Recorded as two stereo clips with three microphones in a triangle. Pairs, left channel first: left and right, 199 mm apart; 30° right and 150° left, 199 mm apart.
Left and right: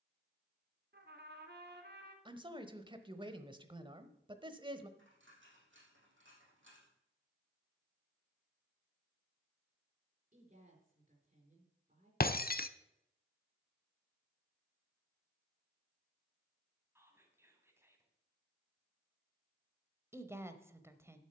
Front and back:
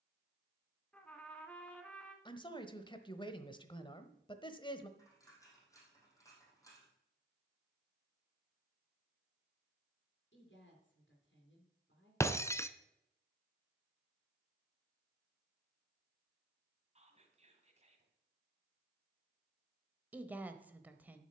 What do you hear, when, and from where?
0.9 s a trumpet: 115° right, 1.4 m
2.2 s a man speaking: 60° right, 0.9 m
5.0 s a dropped coin: 105° right, 4 m
10.3 s a woman speaking: 45° right, 5 m
12.2 s breaking glass: 45° left, 0.6 m
16.9 s whispering: 165° right, 2 m
20.1 s a woman speaking: 140° right, 1.0 m